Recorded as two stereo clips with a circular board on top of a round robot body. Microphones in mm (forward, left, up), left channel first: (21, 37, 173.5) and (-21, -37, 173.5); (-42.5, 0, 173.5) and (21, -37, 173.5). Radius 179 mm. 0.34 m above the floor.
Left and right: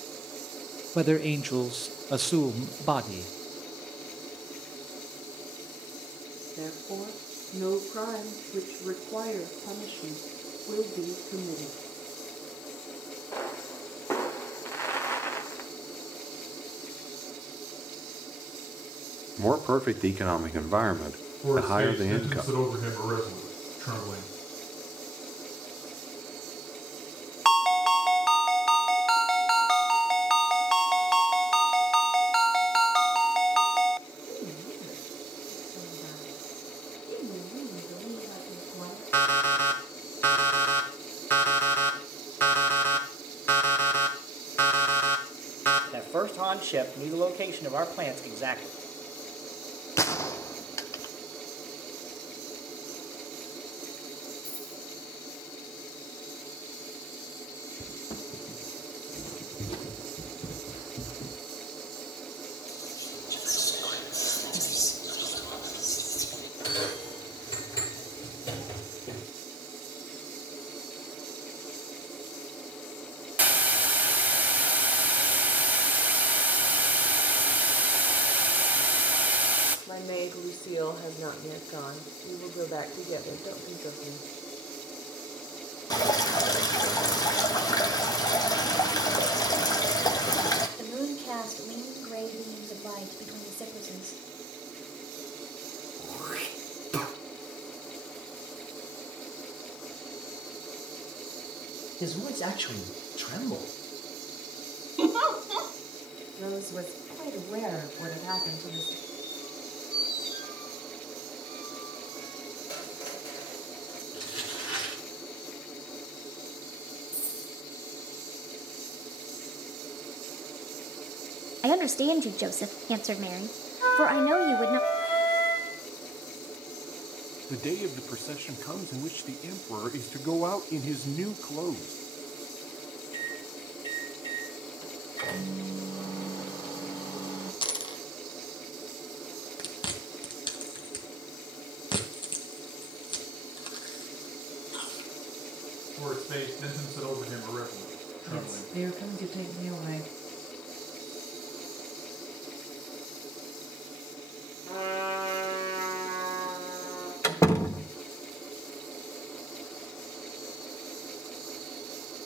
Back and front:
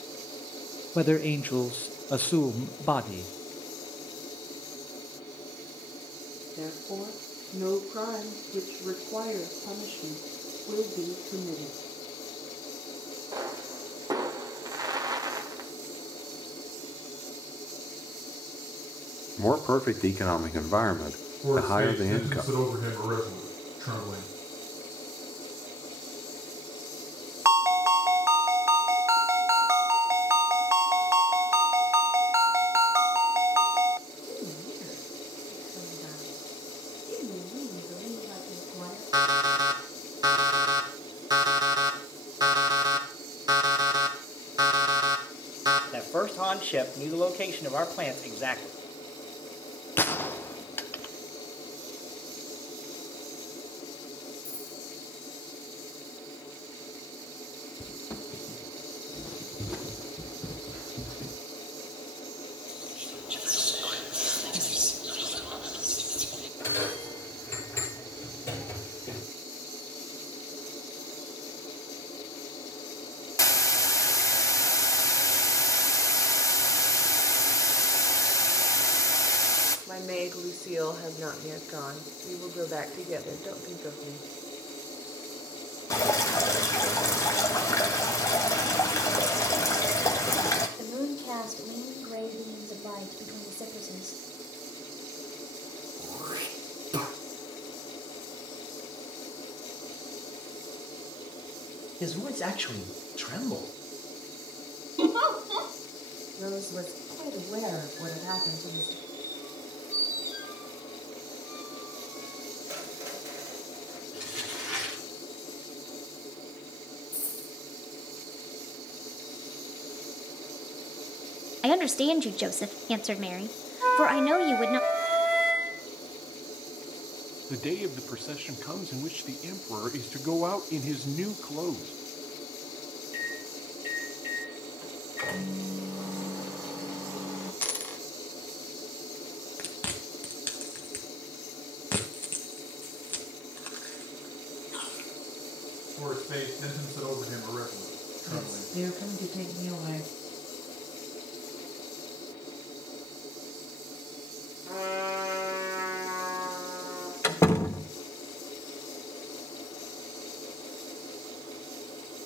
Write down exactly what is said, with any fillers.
whether angels assume body. Therefore, no crime which requires punishment will be committed. More perfect economic environment, the higher the income. Sit over him irresolute, trembling. That first Han ship knew the location of our plants exactly. My maid, Lucille, has not yet gone. We will go back together. Don't think of me. The moon cast lean gray beams of light between the cypresses. His voice actually trembled. Rose was quite aware of what had happened to his... I understand you, Joseph, answered Mary, for I know you would not... The day of the procession comes in which the emperor is to go out in his new clothes. For his face, Denton stood over him irresolute, trembling. Yes, they are coming to take me away.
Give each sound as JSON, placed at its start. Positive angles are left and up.
{"t": 0.9, "sound": "a man speaking", "azimuth_deg": 145, "distance_m": 0.8}
{"t": 6.6, "sound": "a woman speaking", "azimuth_deg": 20, "distance_m": 6.0}
{"t": 13.3, "sound": "a pop", "azimuth_deg": 0, "distance_m": 0.9}
{"t": 19.4, "sound": "a man speaking", "azimuth_deg": 175, "distance_m": 1.1}
{"t": 21.4, "sound": "a man speaking", "azimuth_deg": -5, "distance_m": 4.5}
{"t": 27.4, "sound": "a ringtone", "azimuth_deg": -25, "distance_m": 0.6}
{"t": 34.3, "sound": "a woman speaking", "azimuth_deg": 55, "distance_m": 4.5}
{"t": 39.1, "sound": "an alarm clock", "azimuth_deg": -5, "distance_m": 1.9}
{"t": 45.9, "sound": "a man speaking", "azimuth_deg": -155, "distance_m": 1.6}
{"t": 50.0, "sound": "a gunshot", "azimuth_deg": 100, "distance_m": 0.8}
{"t": 54.4, "sound": "a dropped coin", "azimuth_deg": 85, "distance_m": 2.0}
{"t": 57.8, "sound": "footsteps", "azimuth_deg": 95, "distance_m": 0.9}
{"t": 62.7, "sound": "whispering", "azimuth_deg": 40, "distance_m": 1.3}
{"t": 66.6, "sound": "a bell", "azimuth_deg": 90, "distance_m": 7.0}
{"t": 73.4, "sound": "a hiss", "azimuth_deg": 170, "distance_m": 1.4}
{"t": 79.9, "sound": "a woman speaking", "azimuth_deg": 50, "distance_m": 1.7}
{"t": 85.9, "sound": "dripping", "azimuth_deg": 105, "distance_m": 1.2}
{"t": 90.8, "sound": "a woman speaking", "azimuth_deg": -10, "distance_m": 3.5}
{"t": 96.0, "sound": "throat clearing", "azimuth_deg": -25, "distance_m": 2.0}
{"t": 102.0, "sound": "a man speaking", "azimuth_deg": 75, "distance_m": 2.5}
{"t": 105.0, "sound": "a giggle", "azimuth_deg": -40, "distance_m": 1.5}
{"t": 106.4, "sound": "a woman speaking", "azimuth_deg": -10, "distance_m": 3.0}
{"t": 108.0, "sound": "a squeak", "azimuth_deg": 25, "distance_m": 4.5}
{"t": 114.1, "sound": "crumpling", "azimuth_deg": 45, "distance_m": 9.0}
{"t": 117.1, "sound": "a dropped coin", "azimuth_deg": 85, "distance_m": 4.0}
{"t": 121.6, "sound": "a woman speaking", "azimuth_deg": -110, "distance_m": 1.2}
{"t": 123.8, "sound": "a flute", "azimuth_deg": 55, "distance_m": 4.0}
{"t": 127.5, "sound": "a man speaking", "azimuth_deg": 30, "distance_m": 1.1}
{"t": 133.1, "sound": "a microwave", "azimuth_deg": 25, "distance_m": 3.5}
{"t": 137.6, "sound": "a dropped coin", "azimuth_deg": 85, "distance_m": 0.7}
{"t": 139.6, "sound": "chewing", "azimuth_deg": 85, "distance_m": 1.6}
{"t": 146.0, "sound": "a man speaking", "azimuth_deg": 20, "distance_m": 4.0}
{"t": 148.3, "sound": "a woman speaking", "azimuth_deg": 35, "distance_m": 5.5}
{"t": 154.7, "sound": "a trumpet", "azimuth_deg": 20, "distance_m": 4.0}
{"t": 157.2, "sound": "a door slam", "azimuth_deg": 105, "distance_m": 1.3}